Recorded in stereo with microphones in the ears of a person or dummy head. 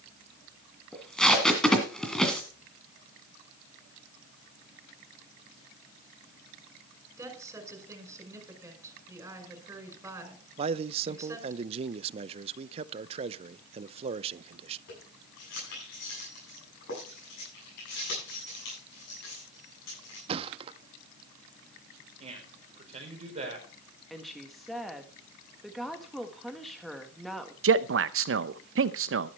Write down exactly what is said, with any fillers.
Death sets a thing significant the eye had hurried by. By these simple Except and ingenious measures, we kept our treasury in a flourishing condition. Aunt, pretend you do that. And she said, the gods will punish her now. Jet black snow, pink snow,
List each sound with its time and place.
0.9 s tape being pulled: 10° left (ahead or behind), 2.0 m
7.2 s a woman speaking: 20° right (ahead or behind), 6 m
10.6 s a man speaking: 40° right (ahead or behind), 0.6 m
14.9 s keys jangling: 70° left (ahead or behind), 8 m
20.3 s a thud: 40° right (ahead or behind), 0.7 m
22.2 s a man speaking: 30° right (ahead or behind), 4.5 m
24.1 s a woman speaking: 5° left (ahead or behind), 1.5 m
27.6 s a man speaking: 60° right (ahead or behind), 0.7 m